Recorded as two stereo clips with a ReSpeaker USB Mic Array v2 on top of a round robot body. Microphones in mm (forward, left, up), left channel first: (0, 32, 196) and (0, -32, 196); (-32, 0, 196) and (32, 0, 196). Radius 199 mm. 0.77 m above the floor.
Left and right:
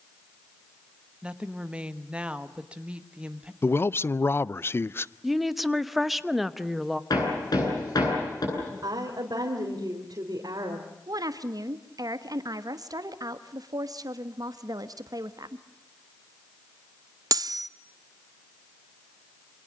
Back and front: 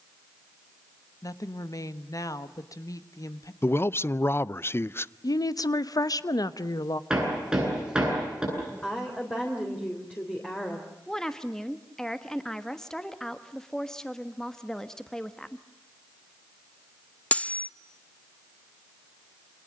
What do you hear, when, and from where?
1.2 s a woman speaking: 160° right, 1.7 m
3.6 s a man speaking: 135° left, 0.7 m
5.2 s a woman speaking: straight behind, 1.2 m
7.1 s hammering: 75° left, 9 m
8.6 s a woman speaking: 110° right, 3.5 m
11.1 s a woman speaking: 100° right, 1.4 m
17.3 s cutlery clinking: 110° right, 0.7 m